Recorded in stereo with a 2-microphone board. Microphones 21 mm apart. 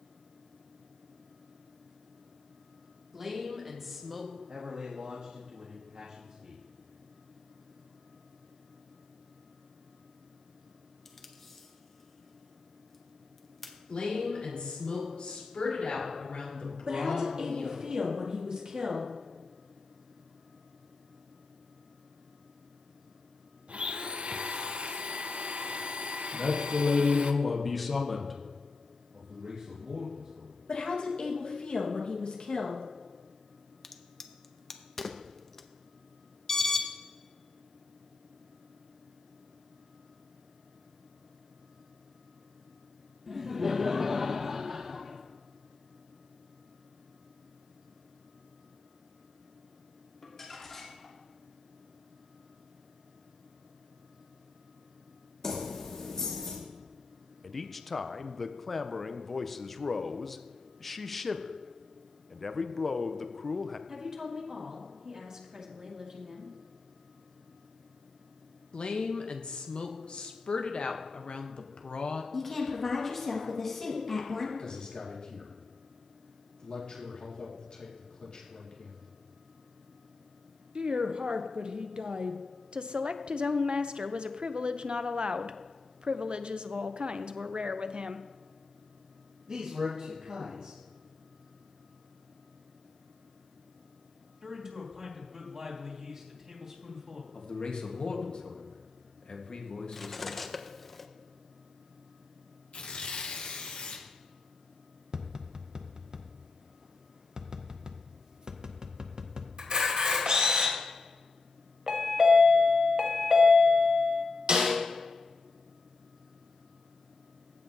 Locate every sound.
3.1 s a woman speaking: 15° right (ahead or behind), 2.5 m; by 4.3 s 5° left (ahead or behind), 1.2 m
4.5 s a man speaking: 55° right (ahead or behind), 1.2 m
11.1 s tape being pulled: 10° left (ahead or behind), 0.8 m
13.9 s a woman speaking: 70° left (ahead or behind), 4 m
16.9 s a woman speaking: 45° right (ahead or behind), 1.6 m
23.7 s a blender: 75° right (ahead or behind), 0.5 m
26.3 s a man speaking: 5° left (ahead or behind), 1.2 m
29.1 s a man speaking: 55° right (ahead or behind), 1.7 m
30.7 s a woman speaking: 55° left (ahead or behind), 1.5 m
33.8 s a crack: 15° left (ahead or behind), 0.6 m
36.5 s an alarm: 15° left (ahead or behind), 1.0 m
43.3 s laughter: 15° right (ahead or behind), 0.6 m
50.2 s crumpling: 20° left (ahead or behind), 1.8 m
55.4 s keys jangling: 30° left (ahead or behind), 3 m
57.4 s a man speaking: 10° left (ahead or behind), 0.6 m
63.9 s a woman speaking: 30° right (ahead or behind), 1.9 m
68.7 s a woman speaking: 60° left (ahead or behind), 0.9 m
72.3 s a woman speaking: 15° left (ahead or behind), 1.7 m
74.6 s a man speaking: 50° left (ahead or behind), 2 m
80.8 s a woman speaking: 50° right (ahead or behind), 0.5 m
82.7 s a woman speaking: 55° right (ahead or behind), 0.5 m
89.5 s a man speaking: 50° right (ahead or behind), 1.6 m
94.4 s a man speaking: 30° right (ahead or behind), 2.5 m
97.3 s a man speaking: 45° left (ahead or behind), 1.4 m
99.9 s cutlery clinking: 10° left (ahead or behind), 0.6 m
102.7 s tearing paper: 70° left (ahead or behind), 1.1 m
105.1 s tapping: 40° right (ahead or behind), 0.6 m
109.6 s a camera shutter: 60° right (ahead or behind), 3 m
111.9 s a chime: 25° right (ahead or behind), 1.0 m
114.5 s a snare drum: 70° right (ahead or behind), 3.5 m